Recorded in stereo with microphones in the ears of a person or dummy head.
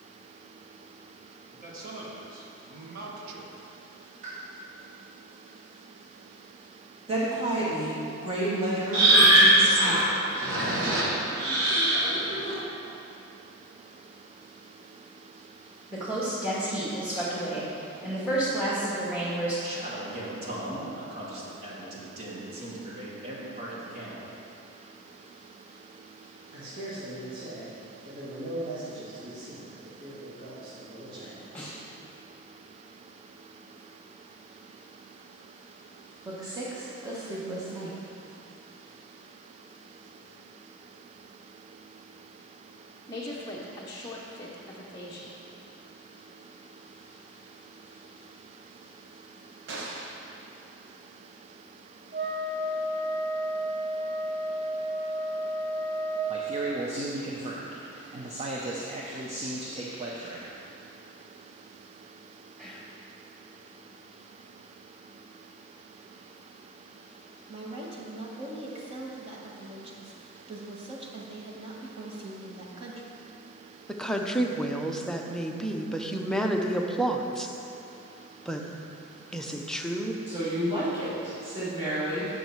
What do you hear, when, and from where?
1.5 s a man speaking: 50° right (ahead or behind), 2.5 m; by 3.6 s 70° right (ahead or behind), 0.9 m
4.2 s a pop: 45° right (ahead or behind), 2 m
7.1 s a woman speaking: 30° right (ahead or behind), 1.8 m
8.9 s breathing: 85° right, 1.9 m
15.9 s a woman speaking: 5° right (ahead or behind), 2.0 m
19.6 s a man speaking: 55° right (ahead or behind), 2.5 m
26.5 s a man speaking: 60° right (ahead or behind), 2.5 m
31.6 s a snare drum: 10° left (ahead or behind), 1.6 m
36.2 s a woman speaking: 15° right (ahead or behind), 1.2 m
43.1 s a woman speaking: 20° left (ahead or behind), 0.6 m
49.7 s a gunshot: 70° right (ahead or behind), 1.1 m
52.1 s a flute: 35° right (ahead or behind), 1.3 m
56.3 s a man speaking: 30° right (ahead or behind), 0.6 m
62.6 s whispering: centre (ahead or behind), 1.9 m
67.5 s a woman speaking: 35° right (ahead or behind), 1.3 m
73.9 s a woman speaking: 5° left (ahead or behind), 0.5 m
80.3 s a woman speaking: 25° right (ahead or behind), 3 m